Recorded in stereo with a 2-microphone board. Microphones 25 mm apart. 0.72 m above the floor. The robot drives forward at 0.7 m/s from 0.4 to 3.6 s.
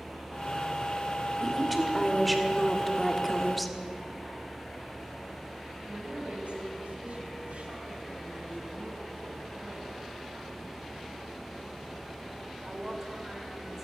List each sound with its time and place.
1.4 s a woman speaking: centre (ahead or behind), 3 m
5.8 s a woman speaking: 75° right (ahead or behind), 6 m
12.7 s a woman speaking: 25° right (ahead or behind), 2.5 m